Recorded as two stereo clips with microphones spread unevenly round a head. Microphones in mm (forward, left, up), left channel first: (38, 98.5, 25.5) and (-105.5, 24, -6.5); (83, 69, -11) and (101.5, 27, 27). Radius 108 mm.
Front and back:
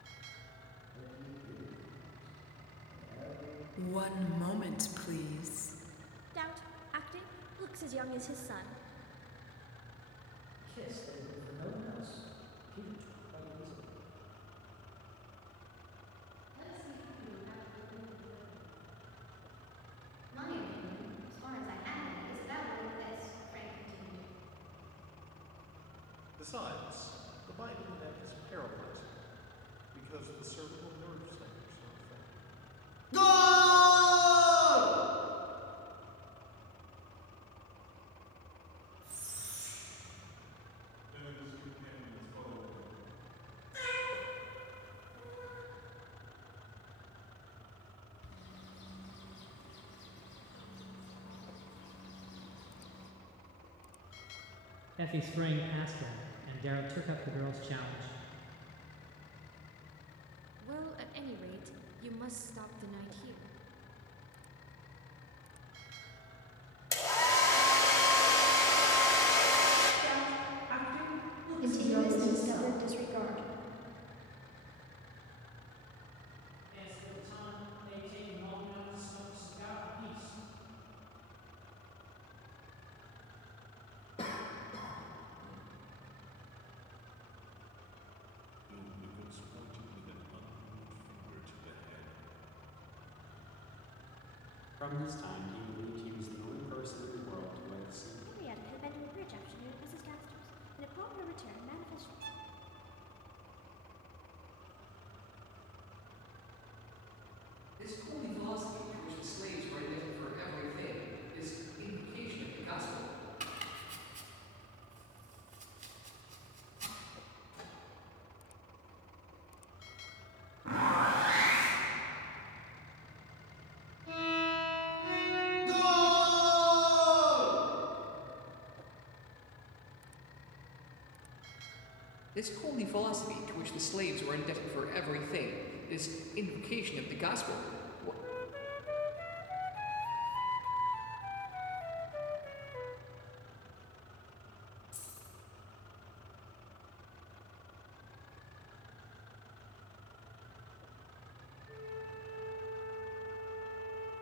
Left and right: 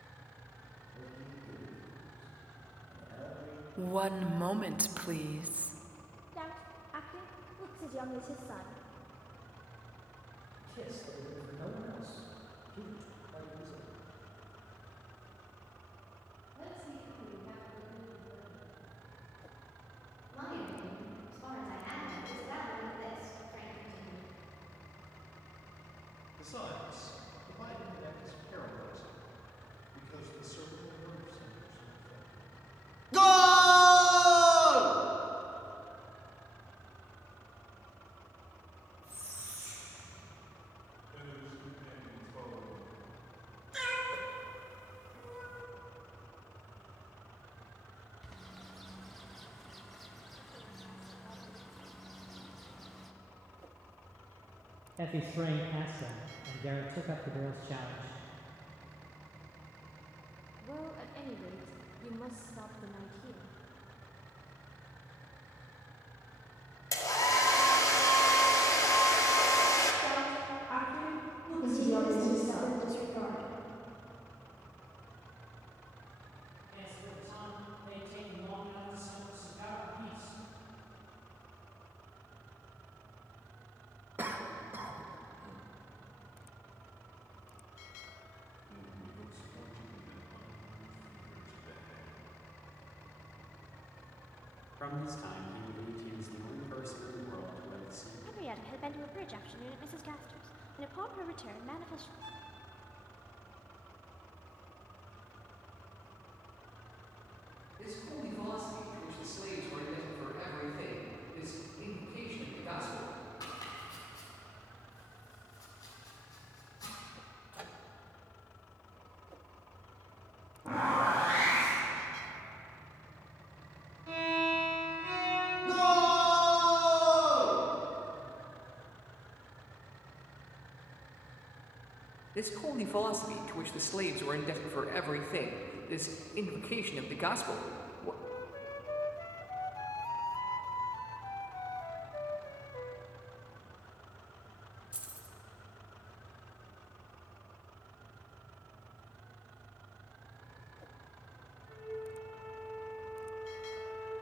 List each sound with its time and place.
0.9 s a man speaking: 60° right, 2.5 m
3.8 s a woman speaking: straight ahead, 0.7 m
6.3 s a woman speaking: 165° right, 0.7 m
10.6 s a man speaking: 100° right, 1.8 m
16.6 s a woman speaking: 145° right, 3.5 m
20.3 s a woman speaking: 160° right, 5 m
26.4 s a man speaking: 130° left, 2.5 m
33.1 s a shout: 10° left, 2 m
39.0 s a squeak: 125° right, 4.5 m
41.1 s a man speaking: 145° right, 5.5 m
43.7 s a cat meowing: 40° right, 2.5 m
48.2 s a bird: 20° left, 1.1 m
55.0 s a man speaking: 110° right, 0.5 m
60.6 s a woman speaking: 150° right, 0.7 m
66.9 s a hair dryer: 95° left, 1.9 m
70.0 s a woman speaking: 160° right, 1.8 m
71.6 s a woman speaking: 170° left, 2 m
76.7 s a woman speaking: 95° right, 6 m
84.2 s a cough: 35° right, 1.8 m
88.7 s a man speaking: 165° left, 2.5 m
94.8 s a man speaking: 85° left, 3 m
98.3 s a woman speaking: 20° left, 0.8 m
102.2 s a violin: 120° right, 0.6 m
107.8 s a man speaking: 130° right, 6 m
113.4 s chopping: 170° left, 1.7 m
117.5 s a microwave: 20° right, 1.4 m
120.7 s a zipper: 125° right, 2 m
124.1 s a violin: 80° right, 4.5 m
125.7 s a shout: 165° right, 3.5 m
132.3 s a man speaking: 60° left, 1.4 m
138.2 s a flute: 100° left, 0.5 m
144.9 s keys jangling: 20° right, 1.4 m
151.7 s a flute: 105° right, 5 m